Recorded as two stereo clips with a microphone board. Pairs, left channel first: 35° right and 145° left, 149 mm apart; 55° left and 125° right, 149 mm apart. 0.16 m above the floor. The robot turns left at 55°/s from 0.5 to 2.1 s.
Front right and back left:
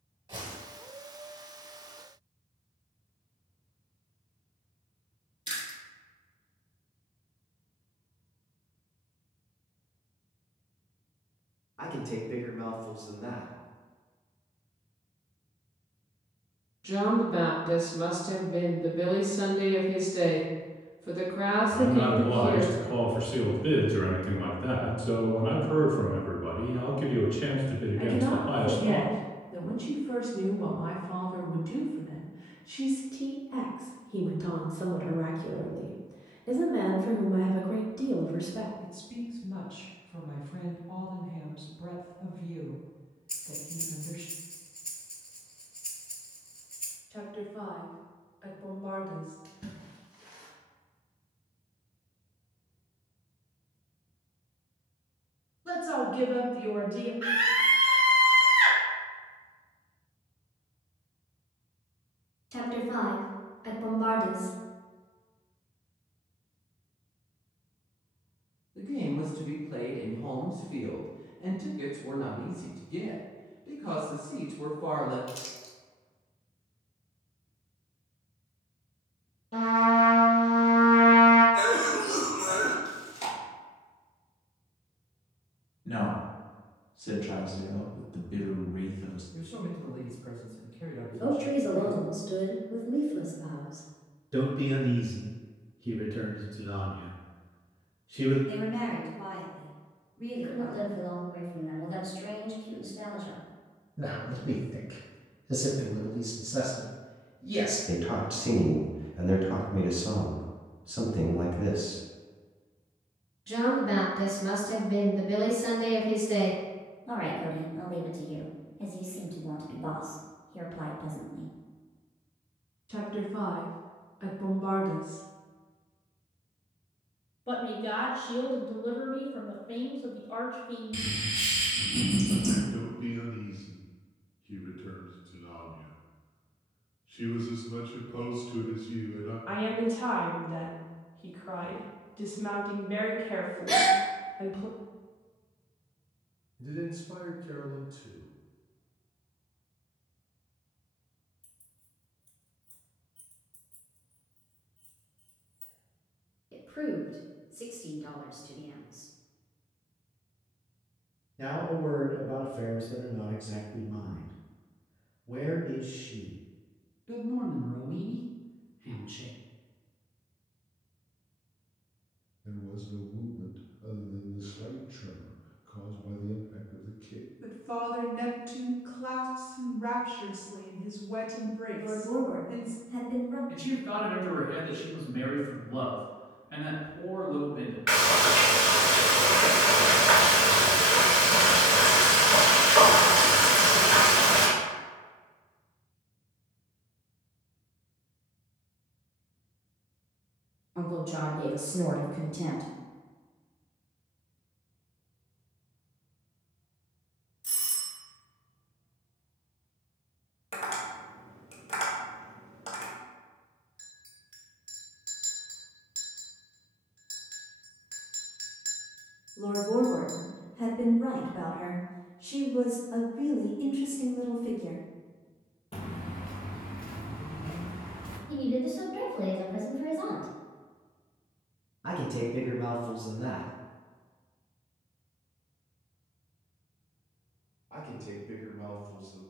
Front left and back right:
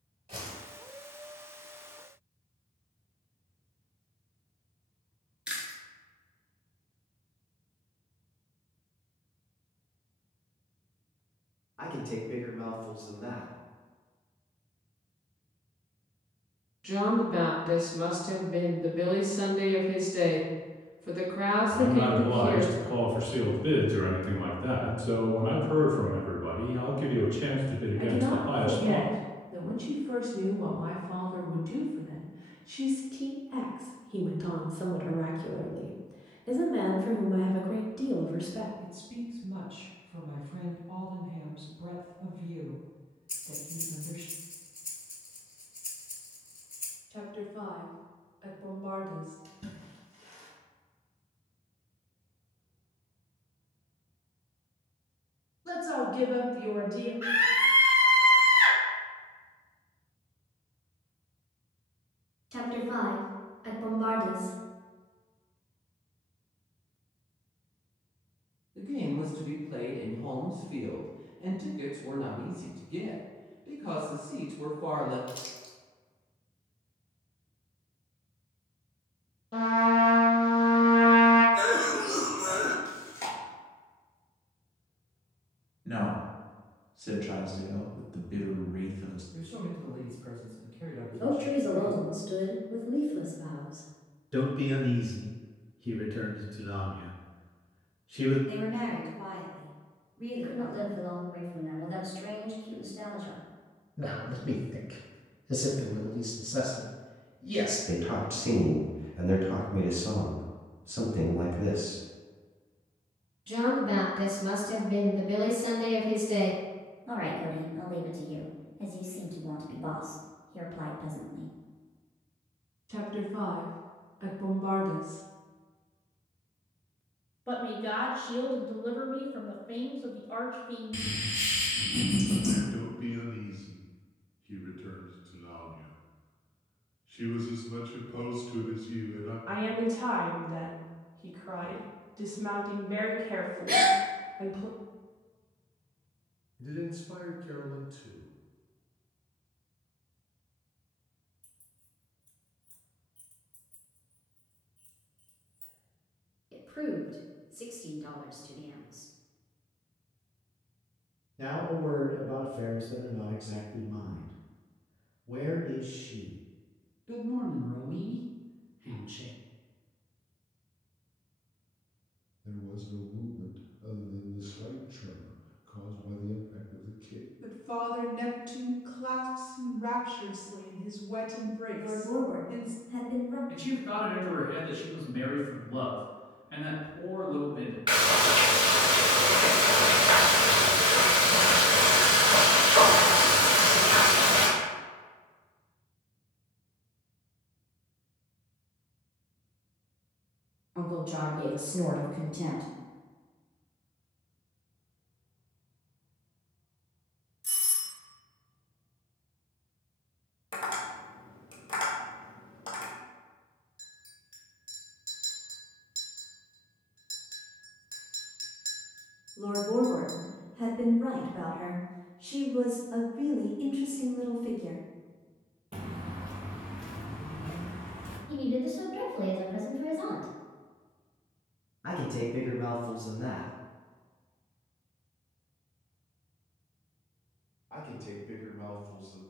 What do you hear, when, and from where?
0.3 s a whoosh: 160° right, 0.6 m; by 0.6 s 170° right, 0.6 m
5.5 s chewing: 40° right, 0.7 m
11.8 s a man speaking: 15° right, 1.1 m
16.8 s a woman speaking: 150° left, 1.1 m
21.7 s a man speaking: 110° right, 1.0 m
28.0 s a woman speaking: 75° right, 1.5 m
33.1 s a woman speaking: 35° right, 1.1 m
38.8 s a woman speaking: 115° right, 1.5 m
43.3 s breathing: 50° left, 0.5 m
47.1 s a woman speaking: 110° right, 1.4 m
49.5 s a splash: 135° right, 1.2 m
55.6 s a woman speaking: 80° left, 1.1 m
57.2 s a scream: 165° right, 1.3 m
62.5 s a woman speaking: 45° right, 1.6 m
68.8 s a woman speaking: 85° right, 1.7 m
75.3 s crumpling: 5° left, 0.7 m
79.5 s a trumpet: straight ahead, 1.8 m
81.5 s a cough: 45° right, 1.6 m
82.8 s chewing: 10° right, 0.7 m
85.8 s a man speaking: 35° right, 1.4 m
89.3 s a man speaking: 20° right, 1.8 m
91.1 s a woman speaking: 5° right, 1.2 m
94.3 s a man speaking: 150° left, 1.2 m
98.5 s a woman speaking: 60° right, 1.3 m
100.3 s a woman speaking: 5° right, 1.9 m
104.0 s a man speaking: 135° left, 1.2 m
107.9 s a man speaking: 155° right, 1.0 m
113.5 s a woman speaking: 115° right, 1.7 m
117.1 s a woman speaking: 55° right, 1.8 m
122.9 s a woman speaking: 155° right, 1.3 m
127.5 s a woman speaking: 20° right, 1.6 m
130.9 s laughter: 5° right, 1.8 m
132.7 s a man speaking: 25° right, 1.4 m
139.5 s a woman speaking: 105° right, 1.1 m
143.7 s a gasp: 120° right, 0.8 m
146.6 s a man speaking: 140° left, 1.1 m
151.4 s keys jangling: 75° right, 1.1 m
156.5 s a woman speaking: 35° right, 1.0 m
161.4 s a man speaking: 105° right, 1.6 m
167.1 s a man speaking: 80° right, 1.0 m
172.4 s a man speaking: 115° right, 1.6 m
177.4 s a woman speaking: 30° left, 1.3 m
181.8 s a woman speaking: straight ahead, 1.5 m
183.5 s a man speaking: 5° left, 1.6 m
187.9 s frying: 125° right, 1.9 m
200.8 s a woman speaking: 45° right, 1.7 m
207.4 s a doorbell: 30° right, 1.9 m
210.5 s tapping: 5° left, 1.0 m
213.8 s a clink: 40° left, 0.9 m
219.4 s a woman speaking: 20° right, 1.4 m
225.7 s footsteps: 80° right, 0.6 m; by 228.2 s 15° right, 1.5 m
228.3 s a woman speaking: 100° right, 1.6 m
231.8 s a man speaking: 120° left, 1.6 m
237.7 s a man speaking: 15° right, 1.7 m